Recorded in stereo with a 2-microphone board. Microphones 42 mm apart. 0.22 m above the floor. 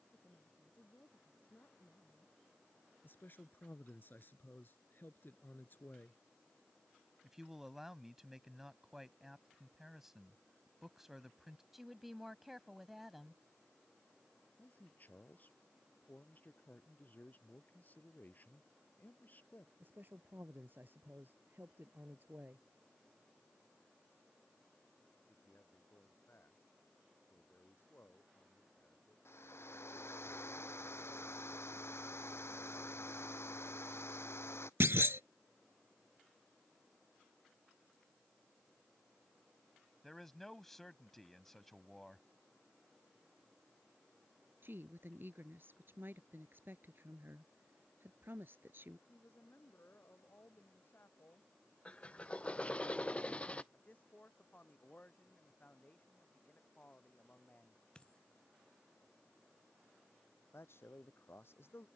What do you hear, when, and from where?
0.1 s a woman speaking: 45° left (ahead or behind); by 2.3 s 50° left (ahead or behind)
3.0 s a man speaking: 50° left (ahead or behind)
7.2 s a man speaking: 10° right (ahead or behind)
11.7 s a woman speaking: 5° right (ahead or behind)
14.6 s a man speaking: 40° left (ahead or behind)
19.8 s a man speaking: 55° right (ahead or behind)
25.3 s a man speaking: 60° left (ahead or behind)
29.2 s a hair dryer: 85° left
34.8 s a clunk: 80° right
40.0 s a man speaking: 10° left (ahead or behind)
44.6 s a woman speaking: 55° right (ahead or behind)
49.1 s a woman speaking: 60° left (ahead or behind)
51.9 s a drill: 25° left (ahead or behind)
53.7 s a man speaking: 35° left (ahead or behind)
58.0 s a dropped coin: 25° left (ahead or behind)
60.5 s a man speaking: 70° left (ahead or behind)